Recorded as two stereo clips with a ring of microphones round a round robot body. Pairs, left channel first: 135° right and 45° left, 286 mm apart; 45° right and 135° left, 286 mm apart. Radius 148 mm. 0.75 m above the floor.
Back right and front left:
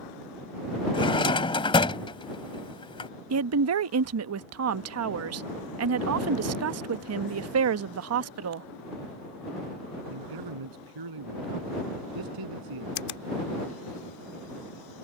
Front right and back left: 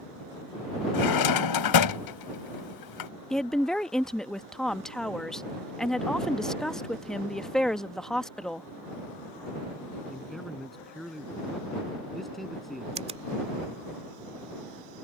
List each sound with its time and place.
0.9 s a drawer: 60° right
3.3 s a woman speaking: 45° left
10.1 s a man speaking: 45° left
12.9 s a finger snap: 155° right